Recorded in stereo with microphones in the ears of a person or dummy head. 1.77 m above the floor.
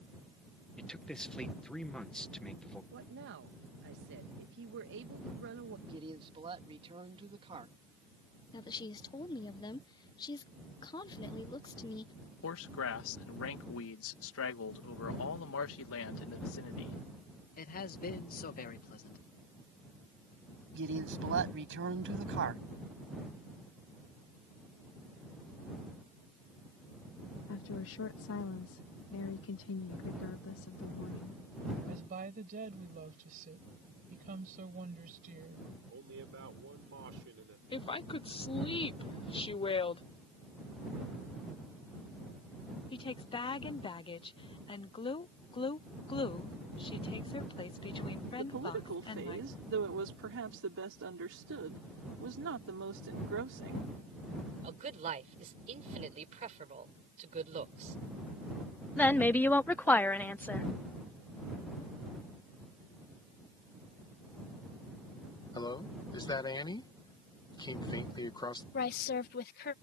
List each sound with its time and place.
0.8 s a man speaking: centre (ahead or behind)
2.9 s a woman speaking: 55° right (ahead or behind)
5.9 s a man speaking: 30° right (ahead or behind)
8.5 s a woman speaking: 20° left (ahead or behind)
12.4 s a man speaking: 75° left (ahead or behind)
17.6 s a man speaking: 50° left (ahead or behind)
20.7 s a man speaking: 60° right (ahead or behind)
27.5 s a woman speaking: 70° left (ahead or behind)
31.9 s a woman speaking: 45° right (ahead or behind)
35.9 s a man speaking: 70° right (ahead or behind)
37.7 s a woman speaking: 30° left (ahead or behind)
42.9 s a woman speaking: 30° left (ahead or behind)
48.4 s a woman speaking: 65° right (ahead or behind)
54.6 s a man speaking: 40° right (ahead or behind)
59.0 s a woman speaking: 10° left (ahead or behind)
65.5 s a man speaking: 25° left (ahead or behind)
68.7 s a woman speaking: 50° left (ahead or behind)